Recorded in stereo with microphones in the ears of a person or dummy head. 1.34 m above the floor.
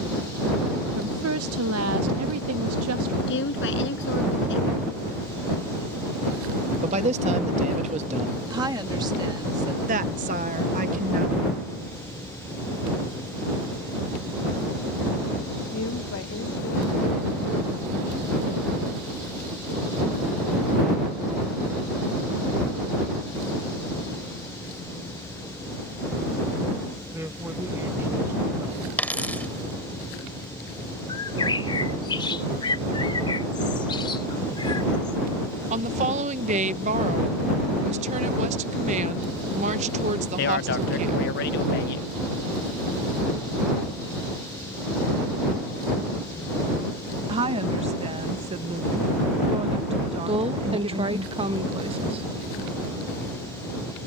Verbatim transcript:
From first to last, everything was just doomed by inexorable fate. But by this time, the damage was done. I understand, said that, sire, I can know. Doomed by On the following day, Barrow, whose turn it was to command, marched towards the hostile camp. They are, Doctor. We are ready to obey you. I understand, said Luke. Dull and trite commonplaces.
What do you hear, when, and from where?
0.9 s a woman speaking: 85° right
3.3 s a woman speaking: 70° left (ahead or behind)
6.8 s a man speaking: 35° right (ahead or behind)
8.5 s a woman speaking: 20° right (ahead or behind)
9.9 s a woman speaking: 40° right (ahead or behind)
15.7 s a woman speaking: 80° left
27.1 s a man speaking: 15° right (ahead or behind)
29.0 s a dropped coin: 5° left (ahead or behind)
31.1 s a bird: 20° left (ahead or behind)
35.7 s a woman speaking: 35° right (ahead or behind)
40.4 s a man speaking: 60° left (ahead or behind)
47.3 s a woman speaking: 35° right (ahead or behind)
50.3 s a woman speaking: 25° right (ahead or behind)